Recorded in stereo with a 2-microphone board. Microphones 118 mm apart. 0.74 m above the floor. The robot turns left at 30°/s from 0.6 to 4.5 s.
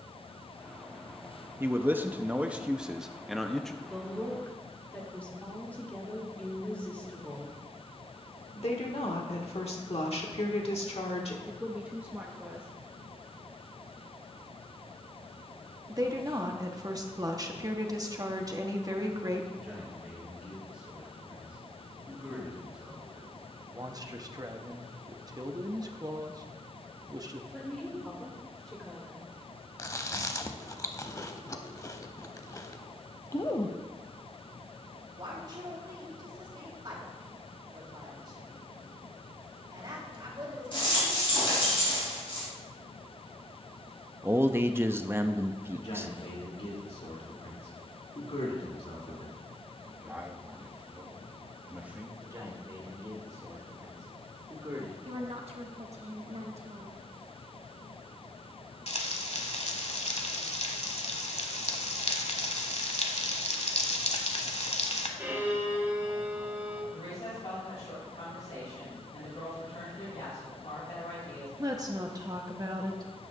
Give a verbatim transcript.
He would listen to no excuses and on inter- The look that was altogether irresistible. They do not, at first blush, appear to discharge This will be too smart for us. They do not, at first blush, appear to discharge any very great You're trying to make him give the story, Prince. You've already been exalted. Monstrous dragon, with Tilda in his claws, was just... Let me in, Papa, she called out. Oh. Weren't you only just a state fighter? Replied the stranger. And after I would have Old age's lambent feet. The giant made him give the sword to the prince, who girded himself with it. Dragonborn, I suppose. And a finger. The giant made him give the sword to the prince, who girded. You are not to report to him, not tomorrow. The recess bell cut short the conversation, and the girls returned to their desks with far better ideas. Let's not talk about it.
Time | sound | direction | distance
1.6 | a man speaking | 20° right (ahead or behind) | 0.6 m
3.8 | a woman speaking | 5° right (ahead or behind) | 2 m
8.6 | a woman speaking | 60° left (ahead or behind) | 1.7 m
11.5 | a woman speaking | 10° right (ahead or behind) | 1.0 m
15.9 | a woman speaking | 30° right (ahead or behind) | 1.0 m
19.5 | a man speaking | 10° right (ahead or behind) | 4.5 m
23.7 | a man speaking | 30° right (ahead or behind) | 0.8 m
27.5 | a woman speaking | 5° left (ahead or behind) | 2 m
29.8 | chewing | 30° left (ahead or behind) | 0.7 m
35.2 | a woman speaking | 40° right (ahead or behind) | 3.5 m
40.7 | a rattle | 45° left (ahead or behind) | 4 m
44.2 | a man speaking | 20° right (ahead or behind) | 0.5 m
45.7 | a man speaking | 60° left (ahead or behind) | 2.5 m
49.8 | a man speaking | 15° right (ahead or behind) | 1.4 m
52.2 | a man speaking | 30° right (ahead or behind) | 3 m
55.0 | a woman speaking | 60° right (ahead or behind) | 1.4 m
58.9 | frying | 70° left (ahead or behind) | 1.1 m
65.2 | a violin | 20° right (ahead or behind) | 1.8 m
66.9 | a woman speaking | 55° left (ahead or behind) | 5 m
71.6 | a woman speaking | 30° right (ahead or behind) | 0.8 m